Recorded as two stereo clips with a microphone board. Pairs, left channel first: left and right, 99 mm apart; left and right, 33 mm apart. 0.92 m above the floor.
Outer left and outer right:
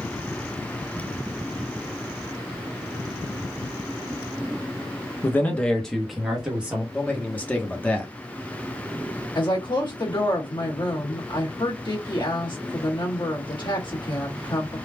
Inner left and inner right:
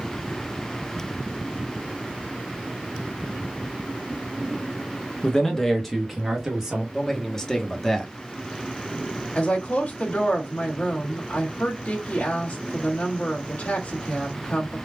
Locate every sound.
5.2 s a man speaking: 25° left (ahead or behind), 0.6 m; by 6.8 s 15° right (ahead or behind), 1.1 m
6.9 s a man speaking: 15° left (ahead or behind), 0.8 m
9.3 s a woman speaking: 50° left (ahead or behind), 1.6 m